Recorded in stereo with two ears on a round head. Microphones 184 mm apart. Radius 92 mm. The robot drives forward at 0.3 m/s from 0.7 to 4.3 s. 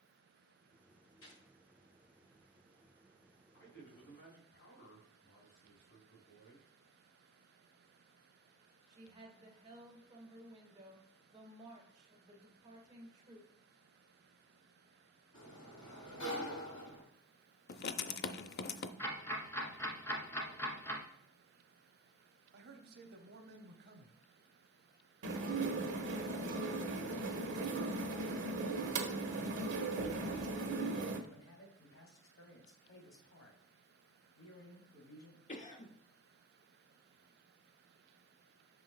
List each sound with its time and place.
1.2 s a gunshot: 75° left (ahead or behind), 4 m
3.5 s a man speaking: 65° left (ahead or behind), 3.5 m; by 6.7 s 60° left (ahead or behind), 3.5 m
8.9 s a woman speaking: 20° right (ahead or behind), 2.5 m
15.3 s a sliding door: 70° left (ahead or behind), 4.5 m
17.7 s writing: 50° left (ahead or behind), 0.5 m
19.0 s ticking: 10° left (ahead or behind), 1.5 m
22.5 s a man speaking: 50° right (ahead or behind), 1.0 m
25.2 s dishes clattering: 65° right (ahead or behind), 1.2 m
31.3 s a man speaking: 70° left (ahead or behind), 2.5 m
35.5 s a cough: 40° left (ahead or behind), 1.3 m